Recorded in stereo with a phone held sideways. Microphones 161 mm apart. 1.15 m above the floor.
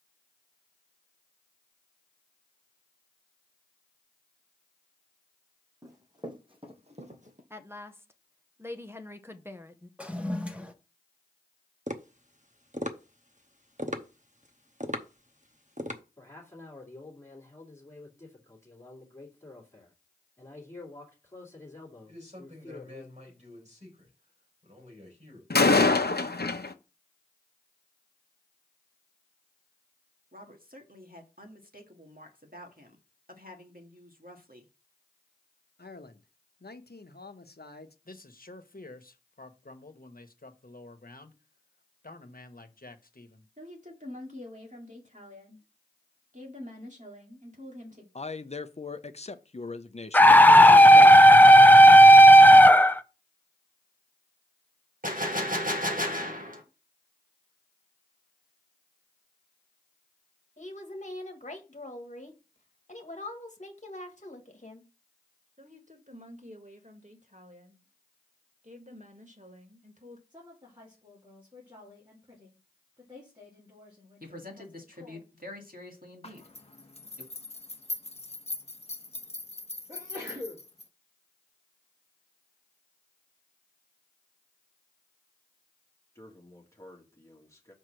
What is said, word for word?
At last, Lady Henry could bear it. For half an hour the old man held his way with difficulty along the great thoroughfare, and I here walked close at his elbow. It is something that a man might do in secret, but only a hero. Robert certainly had unmistakable marks about him of having been used roughly. Ireland. nineteen homicides. This is sure fierce, Park grumbled when they struck the lower ground. Darn a man like Jack Stephen. So he took the monkey away from the Italian, gave the man a shilling, and told him to... I therefore accept your resignation. He was a man of great drollery, and it would almost make you laugh to look at him. So he took the monkey away from the Italian, gave the man a shilling, and told... Some of the high school girls were jolly and pretty, but they stayed indoors in winter. He presented this tribute very seriously indeed. It... Durham looked hard at the young skeptic.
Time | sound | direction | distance
5.8 | running footsteps | 20° right (ahead or behind) | 2.5 m
7.5 | a woman speaking | 15° right (ahead or behind) | 0.8 m
10.0 | a toilet flushing | 10° right (ahead or behind) | 0.8 m
11.9 | tapping | 50° right (ahead or behind) | 0.8 m
16.2 | a man speaking | 15° left (ahead or behind) | 2.5 m
22.1 | a man speaking | 45° right (ahead or behind) | 4.5 m
25.5 | a door slam | 80° left | 0.7 m
30.3 | a woman speaking | 65° right (ahead or behind) | 1.6 m
35.8 | a man speaking | 80° left | 0.9 m
38.0 | a man speaking | 65° left (ahead or behind) | 1.0 m
43.6 | a woman speaking | 50° right (ahead or behind) | 2 m
48.1 | a man speaking | 40° left (ahead or behind) | 0.6 m
50.1 | a scream | 10° left (ahead or behind) | 0.5 m
55.0 | a gunshot | 60° right (ahead or behind) | 1.2 m
60.6 | a woman speaking | 50° left (ahead or behind) | 1.6 m
65.6 | a woman speaking | 50° right (ahead or behind) | 1.4 m
70.3 | a woman speaking | 25° right (ahead or behind) | 3 m
74.2 | a man speaking | 65° right (ahead or behind) | 1.9 m
76.2 | a zipper | 40° left (ahead or behind) | 0.9 m
79.9 | a sneeze | 20° right (ahead or behind) | 1.9 m
86.2 | a man speaking | 20° left (ahead or behind) | 2 m